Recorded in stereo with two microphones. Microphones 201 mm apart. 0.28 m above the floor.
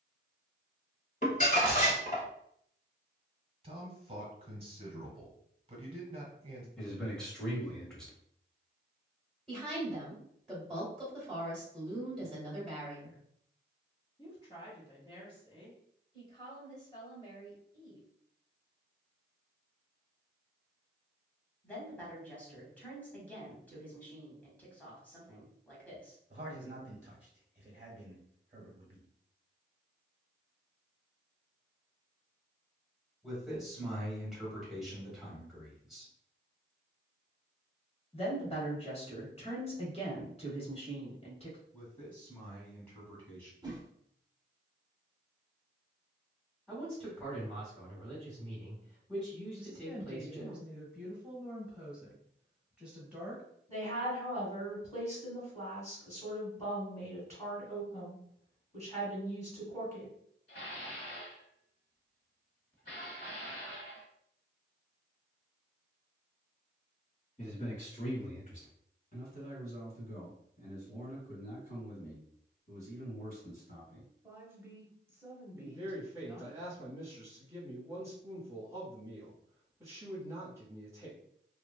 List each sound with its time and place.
1.2 s crumpling: 40° left (ahead or behind), 1.5 m
3.6 s a man speaking: 30° right (ahead or behind), 1.4 m
6.8 s a man speaking: 5° left (ahead or behind), 1.0 m
9.5 s a woman speaking: 5° left (ahead or behind), 1.7 m
14.2 s a woman speaking: 25° left (ahead or behind), 1.3 m
16.1 s a woman speaking: 20° left (ahead or behind), 1.5 m
21.6 s a woman speaking: 10° left (ahead or behind), 1.4 m
26.3 s a man speaking: 35° right (ahead or behind), 1.0 m
33.2 s a man speaking: centre (ahead or behind), 1.5 m
38.1 s a woman speaking: 30° left (ahead or behind), 1.2 m
41.7 s a man speaking: 15° left (ahead or behind), 1.4 m
43.6 s a whoosh: 20° right (ahead or behind), 0.7 m
46.7 s a man speaking: 5° left (ahead or behind), 1.4 m
49.5 s a woman speaking: 5° right (ahead or behind), 1.5 m
53.7 s a woman speaking: 15° left (ahead or behind), 1.7 m
60.5 s dishes clattering: 55° left (ahead or behind), 1.4 m
67.4 s a man speaking: 40° left (ahead or behind), 1.7 m
69.1 s a man speaking: 45° left (ahead or behind), 1.7 m
74.2 s a woman speaking: 10° right (ahead or behind), 1.1 m
75.5 s a man speaking: 15° right (ahead or behind), 1.7 m